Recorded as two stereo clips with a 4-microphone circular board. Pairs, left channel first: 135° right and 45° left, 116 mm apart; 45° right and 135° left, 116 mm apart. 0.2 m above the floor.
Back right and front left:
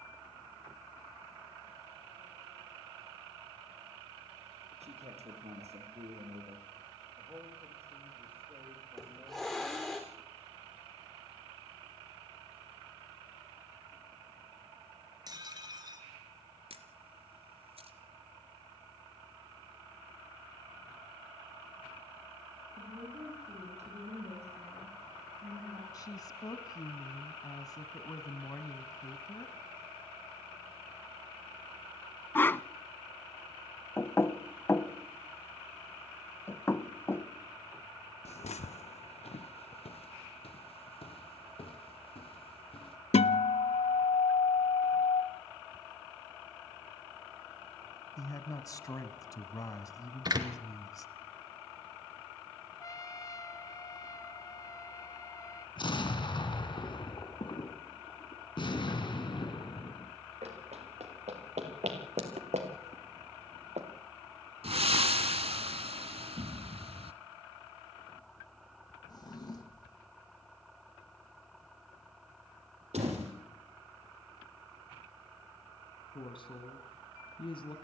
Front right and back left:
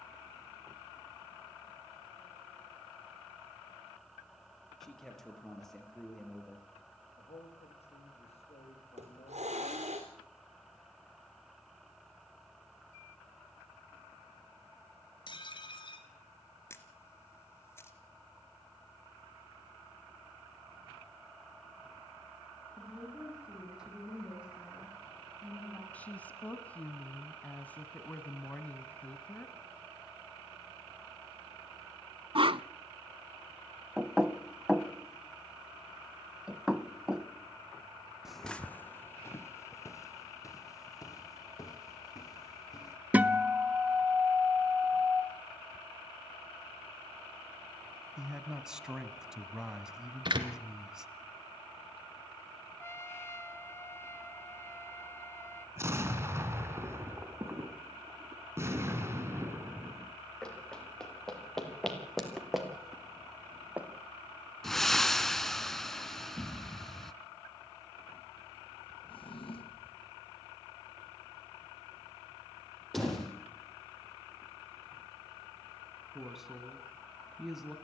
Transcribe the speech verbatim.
She kept her promise of brooding over the whole thing seemed betrayed by no. She spoke, you mean, as if it were the morning paper? He had not strength to rise even to his knees. Poor soul, he is looking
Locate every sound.
4.8 s a man speaking: 40° left, 5 m
7.2 s a man speaking: 25° right, 9.5 m
9.0 s a hiss: 140° left, 3.5 m
15.3 s dishes clattering: 5° right, 1.9 m
16.7 s a camera shutter: 20° left, 2.0 m
22.8 s a woman speaking: 50° left, 8.5 m
25.9 s a woman speaking: 110° right, 1.2 m
32.4 s a whoosh: 160° left, 0.5 m
34.0 s knocking: 155° right, 0.8 m
38.2 s footsteps: 140° right, 0.5 m; by 42.9 s 100° right, 4.5 m
43.1 s a guitar: 150° right, 0.6 m
48.2 s a man speaking: 145° right, 1.3 m
50.2 s a door slam: 95° left, 2.5 m
52.8 s a trumpet: 100° right, 0.9 m
55.8 s an explosion: 165° right, 2 m
60.4 s running footsteps: 35° left, 6 m; by 63.9 s 60° left, 3 m
64.6 s breathing: 40° left, 0.9 m
69.1 s a drawer: 80° right, 2.5 m
72.9 s a door slam: 45° left, 6 m
76.2 s a woman speaking: 140° right, 2 m